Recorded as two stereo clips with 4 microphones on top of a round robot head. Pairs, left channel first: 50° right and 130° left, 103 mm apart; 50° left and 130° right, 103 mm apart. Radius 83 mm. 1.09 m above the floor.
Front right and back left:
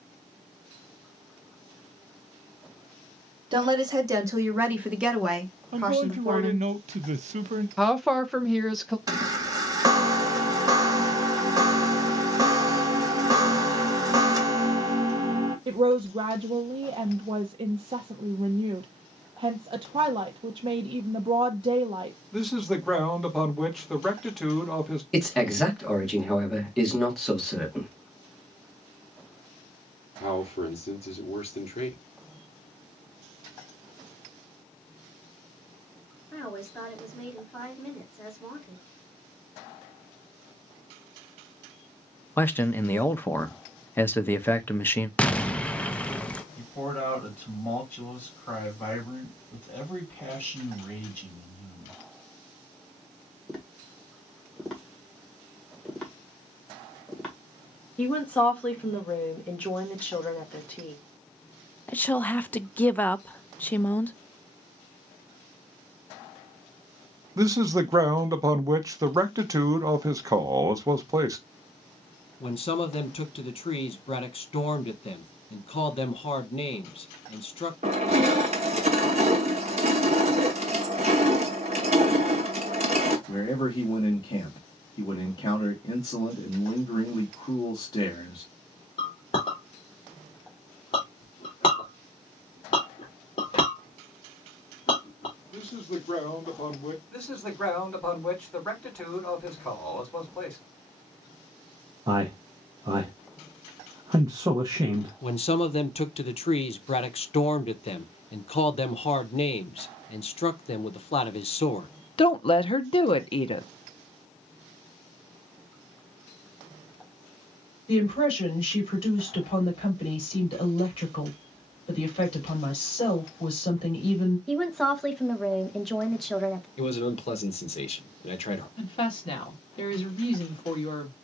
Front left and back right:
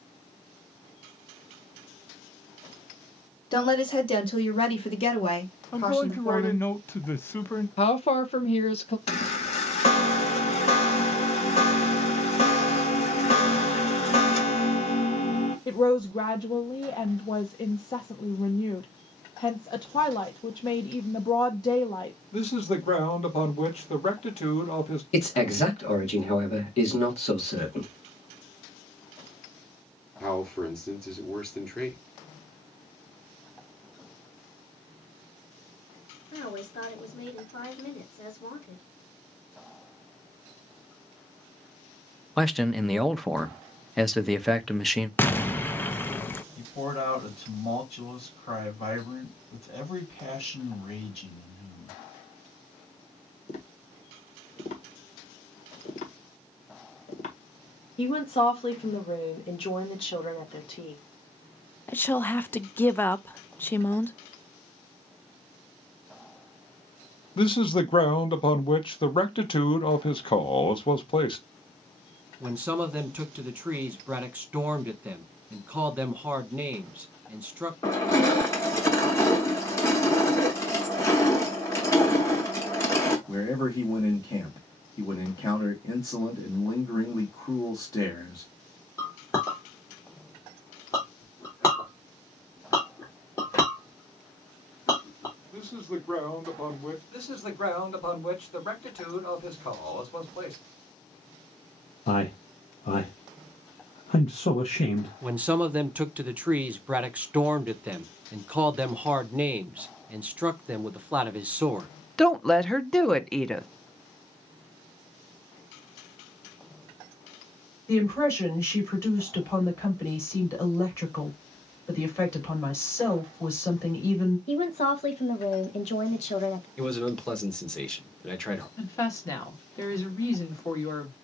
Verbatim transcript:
Don't let his head down until you're ready for the getaway. I'm going to write a note to the superintendent. How far from here is... It rose gradually and was incessantly renewed, hence a twilight which made even the broad daylight. This is the ground upon which the rectitude of his... Its exact origin, however, is not so certain. How, for instance, is it worse than trade? I always thought it was made in five minutes, as wanted. Question in the old form as to the effect of machine. He poured out a tumultuous cry, vibrant with every passion raging in him. He went softly from the room and joined the children at their tea. I shall have to give up, she moaned. This is the ground upon which the rectitude of his cause was placed. When some of them took to the trees, Braddock stormed at them and called them hard names and struck them. Wherever he went in camp, he would encounter insolent and lingeringly cruel stares. This is the ground upon which this is the ground upon which the rectitude of his cause was placed. I, I, I'm so ashamed. When some of them took to the trees, Braddock stormed at them and called them hard names and struck them with the flat of his sword. Don't let her do it, Edith. The impression she produced upon the company seemed electrical, but the effect upon myself was something even... He went softly from the room and joined the children. It was an unpleasant sensation, but I tried hard. Confess now. There is a reason for your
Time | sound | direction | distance
3.5 | a woman speaking | 95° left | 1.3 m
5.7 | a man speaking | 120° left | 0.5 m
7.8 | a woman speaking | 40° left | 0.6 m
9.1 | a chime | 70° left | 1.1 m
15.7 | a woman speaking | 95° left | 0.6 m
22.3 | a man speaking | 35° left | 1.9 m
25.1 | a man speaking | 35° left | 2 m
30.2 | a man speaking | 30° right | 3 m
36.3 | a woman speaking | 35° left | 3.5 m
42.4 | a man speaking | 35° right | 0.7 m
45.2 | an explosion | 10° left | 0.6 m
46.6 | a man speaking | 25° left | 4 m
53.5 | tapping | 35° left | 1.9 m
58.0 | a woman speaking | 25° left | 2 m
61.9 | a woman speaking | 5° left | 0.5 m
67.4 | a man speaking | 75° left | 0.9 m
72.4 | a man speaking | 55° right | 1.3 m
77.8 | crushing | 110° left | 0.8 m
83.3 | a man speaking | straight ahead | 1.5 m
89.0 | a clink | 10° right | 2 m
95.5 | a man speaking | 25° right | 3 m
97.1 | a man speaking | 25° left | 4 m
102.1 | a man speaking | 70° left | 0.9 m
105.2 | a man speaking | 55° right | 0.8 m
112.2 | a woman speaking | 35° right | 0.6 m
117.9 | a woman speaking | 15° right | 3 m
124.5 | a woman speaking | 40° left | 1.1 m
126.8 | a man speaking | 30° right | 1.1 m
128.8 | a woman speaking | 10° right | 1.7 m